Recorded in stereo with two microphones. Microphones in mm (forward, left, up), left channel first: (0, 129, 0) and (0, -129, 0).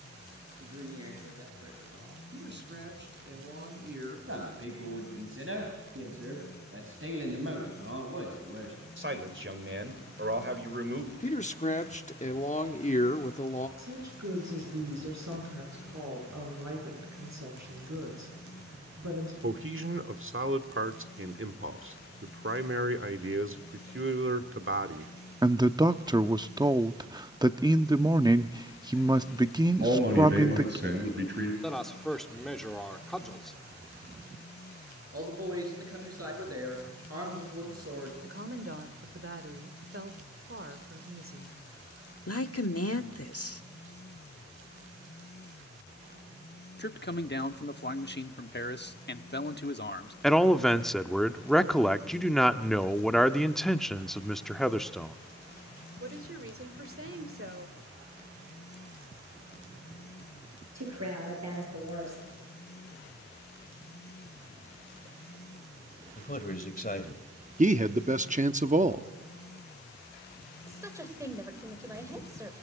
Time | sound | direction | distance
0.6 | a man speaking | 70° right (ahead or behind) | 6.5 m
2.3 | a man speaking | 40° right (ahead or behind) | 5.5 m
4.3 | a man speaking | 55° right (ahead or behind) | 4 m
9.0 | a man speaking | 45° right (ahead or behind) | 3 m
11.2 | a man speaking | 25° left (ahead or behind) | 0.9 m
13.8 | a woman speaking | 80° right | 9.5 m
19.4 | a man speaking | 50° right (ahead or behind) | 1.4 m
25.4 | a man speaking | 15° right (ahead or behind) | 0.6 m
29.8 | a man speaking | 45° right (ahead or behind) | 3 m
31.6 | a man speaking | centre (ahead or behind) | 1.7 m
35.1 | a man speaking | 60° right (ahead or behind) | 8.5 m
38.2 | a woman speaking | 55° right (ahead or behind) | 1.8 m
42.3 | a woman speaking | 60° left (ahead or behind) | 1.2 m
46.8 | a man speaking | 40° left (ahead or behind) | 1.0 m
50.2 | a man speaking | centre (ahead or behind) | 0.8 m
56.0 | a woman speaking | 50° right (ahead or behind) | 2 m
60.8 | a woman speaking | 70° right (ahead or behind) | 9.5 m
66.2 | a man speaking | 30° left (ahead or behind) | 2.5 m
67.6 | a man speaking | 25° right (ahead or behind) | 0.7 m
70.7 | a woman speaking | 10° right (ahead or behind) | 2.5 m